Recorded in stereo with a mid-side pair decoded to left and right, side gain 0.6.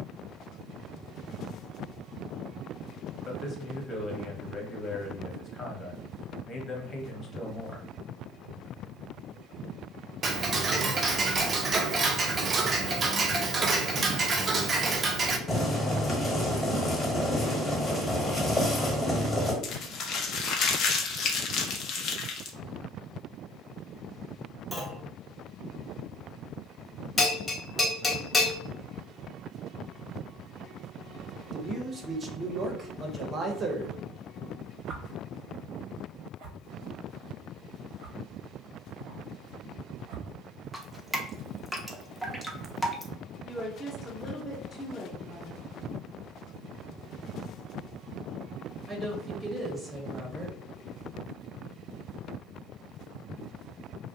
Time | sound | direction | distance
3.2 | a man speaking | 35° left | 1.1 m
10.2 | ticking | 30° right | 0.5 m
15.5 | boiling | 10° left | 1.2 m
19.6 | crumpling | 55° left | 0.6 m
24.7 | a clunk | 10° right | 0.7 m
27.2 | a bell | 15° left | 1.1 m
31.5 | a man speaking | 30° right | 0.7 m
34.9 | a whoosh | 55° right | 0.8 m
40.7 | dripping | 5° right | 0.6 m
43.4 | a woman speaking | 10° left | 0.9 m
48.9 | a woman speaking | 5° right | 0.9 m